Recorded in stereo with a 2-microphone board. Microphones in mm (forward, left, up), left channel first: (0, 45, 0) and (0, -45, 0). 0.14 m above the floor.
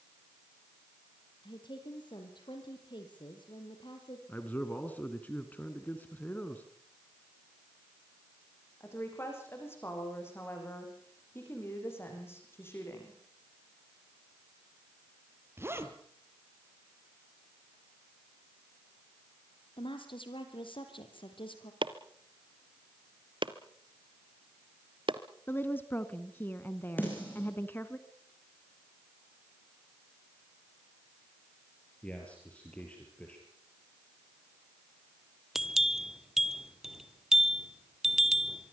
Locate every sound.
1.4 s a woman speaking: 55° left (ahead or behind), 3.5 m
4.3 s a man speaking: 20° left (ahead or behind), 1.9 m
8.8 s a woman speaking: 25° left (ahead or behind), 7 m
15.6 s a zipper: 30° right (ahead or behind), 2 m
19.8 s a woman speaking: 65° left (ahead or behind), 4 m
21.8 s chopping: 70° right (ahead or behind), 1.2 m
25.5 s a woman speaking: 20° left (ahead or behind), 1.1 m
27.0 s a snare drum: 20° left (ahead or behind), 7 m
32.0 s a man speaking: 15° left (ahead or behind), 4 m
35.5 s a bell: 5° right (ahead or behind), 1.1 m